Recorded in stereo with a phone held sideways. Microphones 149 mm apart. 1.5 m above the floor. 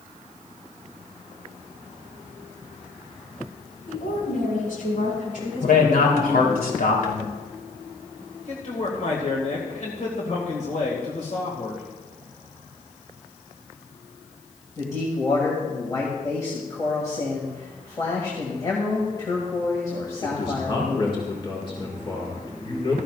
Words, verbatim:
The ordinary history of our country has been not hard to stop him. Get to work, my dear Nick, and fit the pumpkin's leg to the sawhorse. The deep water, the white base of coral sand, flashed in emerald, turquoise, or sapphire. It is not relatively done so far. You know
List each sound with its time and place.
3.9 s a woman speaking: 65° left (ahead or behind), 5.5 m; by 6.6 s 60° left (ahead or behind), 6.5 m
5.6 s a man speaking: 85° left, 3.5 m
8.5 s a man speaking: 55° left (ahead or behind), 2 m
14.8 s a man speaking: 25° left (ahead or behind), 2 m
20.2 s a man speaking: 35° left (ahead or behind), 1.8 m